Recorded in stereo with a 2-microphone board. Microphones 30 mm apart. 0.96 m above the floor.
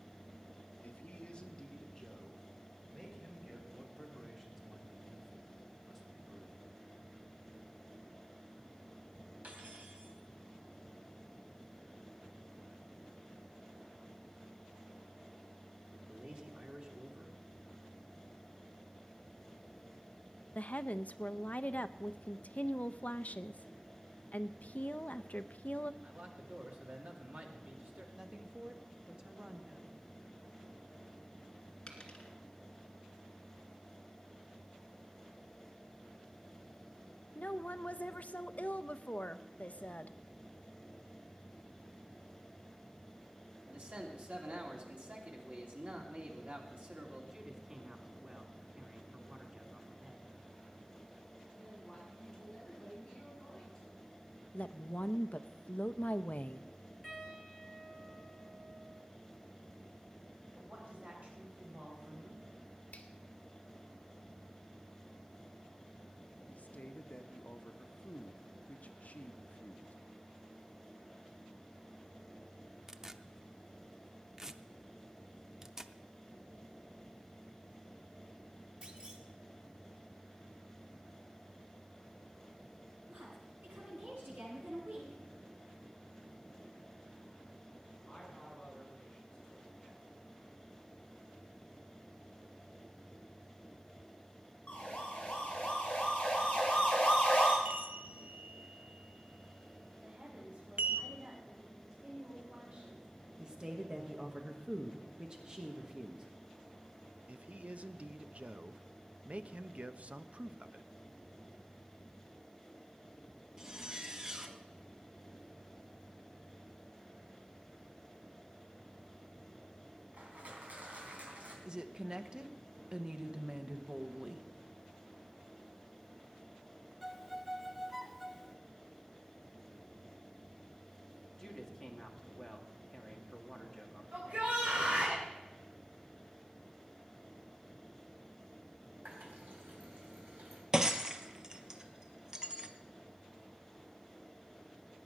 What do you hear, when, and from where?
0.8 s a man speaking: 60° left (ahead or behind), 1.2 m; by 3.6 s centre (ahead or behind), 4 m
3.7 s a man speaking: centre (ahead or behind), 2.5 m
9.4 s cutlery clinking: 65° right (ahead or behind), 3.5 m
16.1 s a man speaking: 40° right (ahead or behind), 2.0 m
20.6 s a woman speaking: 60° left (ahead or behind), 0.5 m
26.0 s a man speaking: 65° right (ahead or behind), 2.5 m
28.1 s a woman speaking: 35° right (ahead or behind), 1.7 m
31.9 s a dropped coin: 30° left (ahead or behind), 2 m
37.4 s a woman speaking: 60° left (ahead or behind), 0.6 m
43.6 s a man speaking: 50° right (ahead or behind), 3 m
47.3 s a woman speaking: 20° right (ahead or behind), 2.5 m
51.5 s a woman speaking: 10° left (ahead or behind), 7.5 m
54.5 s a woman speaking: 60° left (ahead or behind), 0.6 m
57.0 s a piano: 10° right (ahead or behind), 7.5 m
60.5 s a woman speaking: 60° right (ahead or behind), 4 m
62.9 s a finger snap: 65° left (ahead or behind), 1.4 m
66.5 s a woman speaking: 65° left (ahead or behind), 0.9 m
72.9 s tearing paper: 20° right (ahead or behind), 0.5 m
78.8 s a clunk: 35° right (ahead or behind), 1.7 m
83.1 s a woman speaking: 80° right, 8.5 m
88.1 s a man speaking: 10° left (ahead or behind), 7 m
94.7 s a siren: 35° left (ahead or behind), 9.5 m
97.7 s a chime: 70° right (ahead or behind), 0.6 m
100.0 s a woman speaking: 50° right (ahead or behind), 3.5 m
103.4 s a woman speaking: 30° right (ahead or behind), 1.3 m
107.3 s a man speaking: 55° right (ahead or behind), 0.6 m
113.6 s a zipper: 20° right (ahead or behind), 1.2 m
120.1 s crushing: 70° right (ahead or behind), 3 m
121.7 s a woman speaking: 30° right (ahead or behind), 0.9 m
127.0 s a violin: centre (ahead or behind), 0.6 m
131.4 s a woman speaking: 10° left (ahead or behind), 2.0 m
134.1 s a shout: 65° right (ahead or behind), 3.5 m
139.1 s a running tap: 85° right, 4.5 m
140.7 s breaking glass: 25° right (ahead or behind), 1.0 m